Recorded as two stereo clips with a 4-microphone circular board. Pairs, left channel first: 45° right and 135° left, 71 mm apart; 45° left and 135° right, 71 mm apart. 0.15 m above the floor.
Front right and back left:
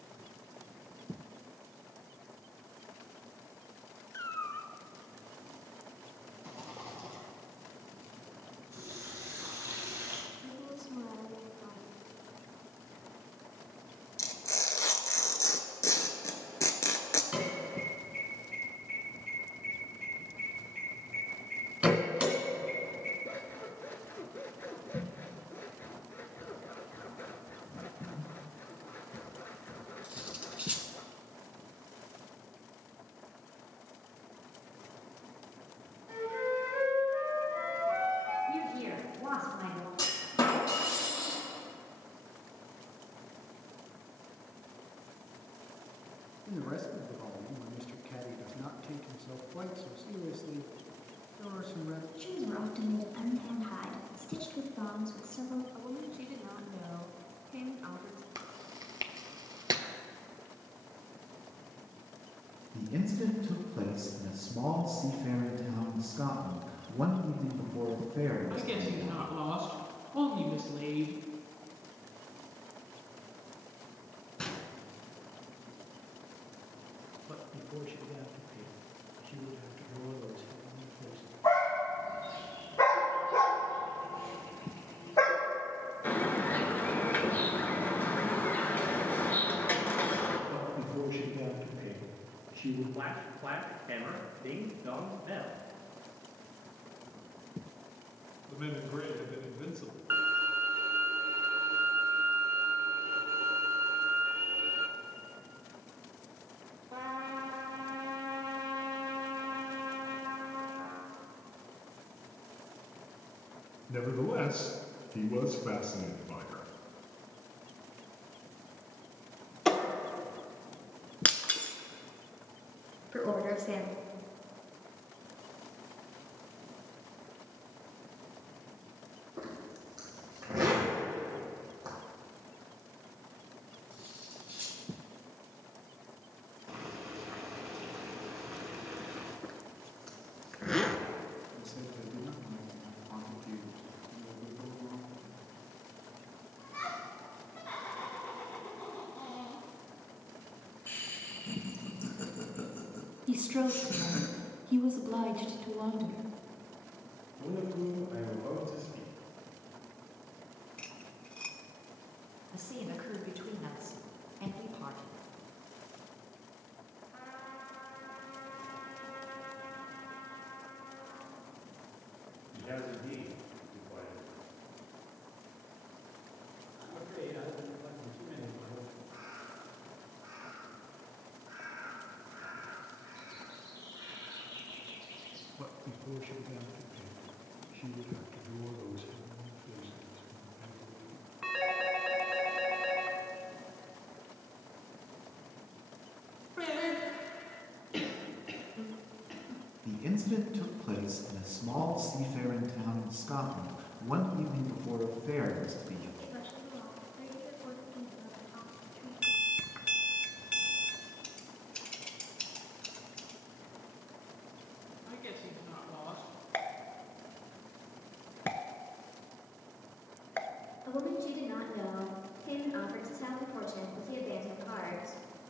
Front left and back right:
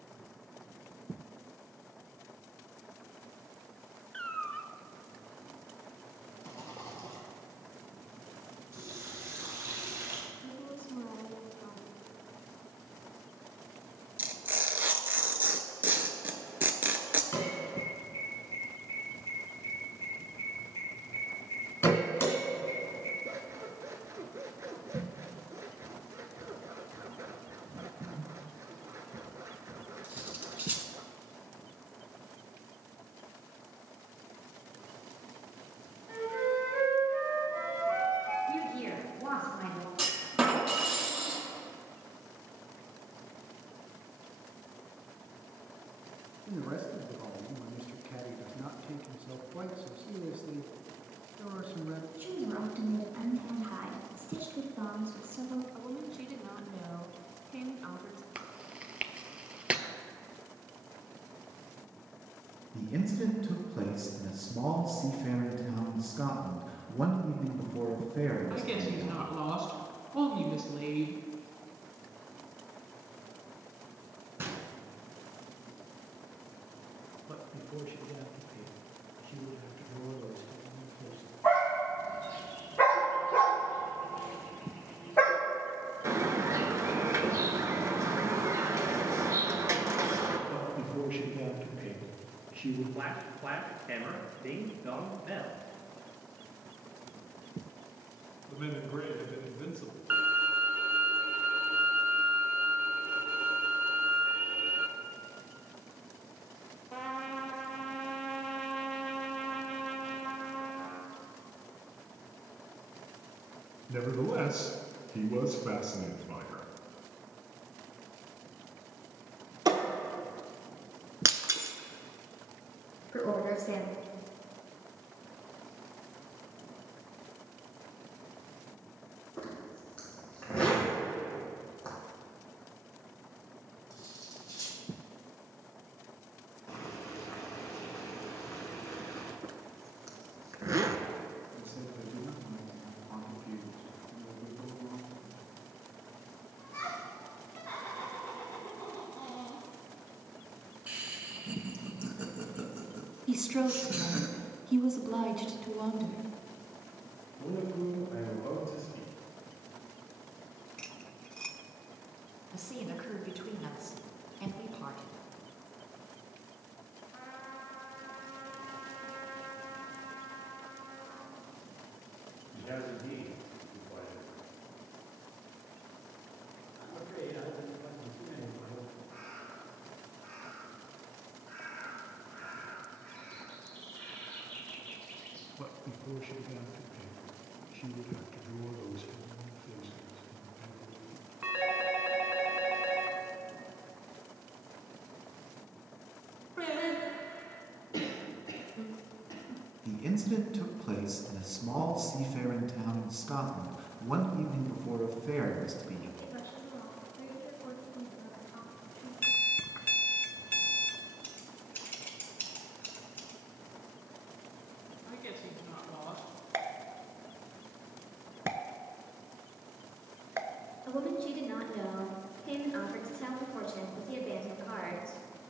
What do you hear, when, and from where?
4.1 s a cat meowing: 25° right, 0.6 m
6.4 s a rattle: 85° left, 3 m
8.7 s a running tap: 175° left, 2.5 m
10.3 s a woman speaking: 50° left, 1.1 m
14.2 s tearing paper: 75° right, 0.8 m
17.3 s an alarm: 75° left, 3 m
23.2 s scissors: 95° right, 0.8 m
30.0 s cutlery clinking: 170° right, 1.0 m
36.1 s a flute: 170° left, 3 m
38.5 s a woman speaking: 110° left, 2.5 m
40.0 s a clunk: 50° right, 2.5 m
46.5 s a man speaking: 110° right, 1.1 m
52.2 s a woman speaking: 110° right, 1.6 m
55.7 s a woman speaking: 160° left, 1.1 m
58.4 s chewing: 155° left, 0.6 m
62.7 s a man speaking: 140° left, 1.6 m
68.5 s a woman speaking: 160° left, 1.2 m
74.4 s a gunshot: 115° right, 1.0 m
77.3 s a man speaking: 170° right, 1.5 m
81.4 s a dog barking: 10° right, 4 m
86.0 s a bird: 100° right, 0.9 m
90.5 s a man speaking: 155° left, 3 m
93.0 s a man speaking: 160° left, 2 m
98.5 s a man speaking: 10° left, 1.6 m
100.1 s a violin: 175° left, 0.8 m
106.9 s a trumpet: 130° left, 1.0 m
113.9 s a man speaking: 85° right, 1.1 m
119.7 s a thud: 130° right, 1.3 m
121.2 s breaking glass: 105° right, 0.7 m
123.1 s a woman speaking: 60° left, 1.8 m
129.4 s a zipper: 120° left, 3 m
133.9 s cutlery clinking: 75° left, 4 m
136.7 s boiling: 95° left, 2 m
139.4 s a zipper: 125° right, 0.8 m
141.6 s a man speaking: 135° right, 1.7 m
146.6 s laughter: 10° left, 2 m
150.9 s laughter: 75° right, 1.4 m
153.3 s a woman speaking: 155° left, 1.1 m
157.4 s a man speaking: 90° left, 3 m
160.8 s cutlery clinking: 10° right, 0.6 m
162.5 s a woman speaking: 140° left, 1.4 m
167.1 s a trumpet: 5° right, 2.5 m
172.5 s a man speaking: 5° left, 3 m
176.8 s a man speaking: 95° left, 3 m
179.1 s a bird: 115° left, 2.0 m
185.6 s a man speaking: 130° left, 1.2 m
191.4 s a phone ringing: 150° right, 1.1 m
196.6 s singing: 30° left, 1.2 m
197.9 s a cough: 50° left, 3.5 m
199.8 s a man speaking: 145° left, 1.5 m
206.2 s a woman speaking: 15° left, 2 m
209.2 s an alarm clock: 80° left, 0.5 m
211.2 s scissors: 15° left, 1.1 m
215.1 s a woman speaking: straight ahead, 2 m
216.5 s a pop: 95° right, 0.5 m
220.9 s a woman speaking: 25° right, 2.5 m